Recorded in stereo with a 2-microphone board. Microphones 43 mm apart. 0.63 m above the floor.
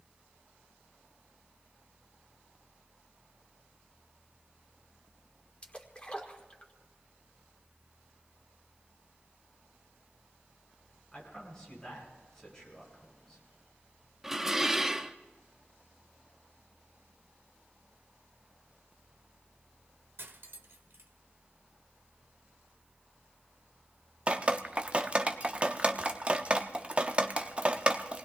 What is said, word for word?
I promise you that, said Sherlock Holmes.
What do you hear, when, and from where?
5.6 s a splash: 25° left (ahead or behind), 1.5 m
11.1 s a man speaking: 15° left (ahead or behind), 8.5 m
14.2 s dishes clattering: 10° right (ahead or behind), 0.6 m
20.2 s cutlery clinking: 60° right (ahead or behind), 1.2 m
24.3 s dripping: 30° right (ahead or behind), 0.7 m